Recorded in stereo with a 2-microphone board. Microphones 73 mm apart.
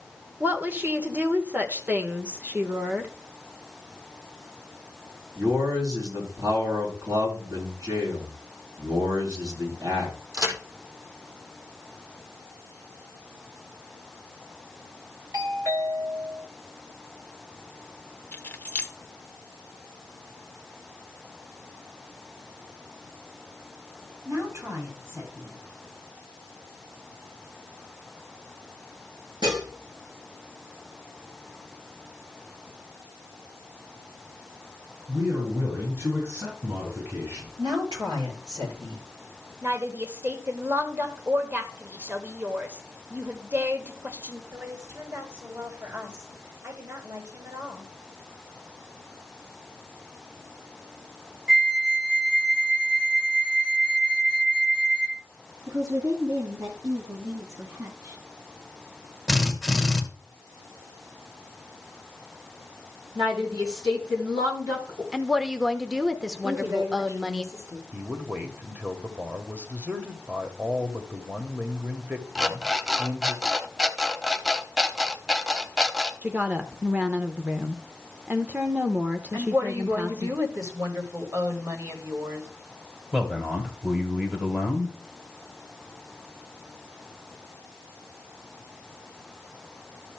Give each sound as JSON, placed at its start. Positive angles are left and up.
{"t": 0.4, "sound": "a woman speaking", "side_deg": -30, "distance_m": 1.1}
{"t": 5.4, "sound": "a man speaking", "side_deg": -60, "distance_m": 4.5}
{"t": 10.3, "sound": "a crack", "side_deg": -50, "distance_m": 3.5}
{"t": 15.3, "sound": "a doorbell", "side_deg": -60, "distance_m": 2.5}
{"t": 18.3, "sound": "keys jangling", "side_deg": 20, "distance_m": 0.9}
{"t": 24.2, "sound": "a woman speaking", "side_deg": -45, "distance_m": 6.5}
{"t": 29.4, "sound": "dishes clattering", "side_deg": -70, "distance_m": 6.0}
{"t": 35.1, "sound": "a man speaking", "side_deg": -40, "distance_m": 6.0}
{"t": 37.6, "sound": "a woman speaking", "side_deg": -80, "distance_m": 6.5}
{"t": 39.6, "sound": "a woman speaking", "side_deg": -30, "distance_m": 1.5}
{"t": 44.5, "sound": "a woman speaking", "side_deg": -50, "distance_m": 5.5}
{"t": 51.5, "sound": "a flute", "side_deg": -10, "distance_m": 0.6}
{"t": 55.7, "sound": "a woman speaking", "side_deg": -60, "distance_m": 3.5}
{"t": 59.3, "sound": "a drill", "side_deg": -5, "distance_m": 1.7}
{"t": 63.1, "sound": "a woman speaking", "side_deg": -75, "distance_m": 5.0}
{"t": 65.1, "sound": "a woman speaking", "side_deg": -5, "distance_m": 0.9}
{"t": 66.4, "sound": "a woman speaking", "side_deg": -55, "distance_m": 3.0}
{"t": 67.9, "sound": "a man speaking", "side_deg": -25, "distance_m": 1.4}
{"t": 72.3, "sound": "an alarm clock", "side_deg": -5, "distance_m": 0.9}
{"t": 76.2, "sound": "a woman speaking", "side_deg": -20, "distance_m": 0.8}
{"t": 79.3, "sound": "a woman speaking", "side_deg": -50, "distance_m": 2.0}
{"t": 83.1, "sound": "a man speaking", "side_deg": -20, "distance_m": 1.7}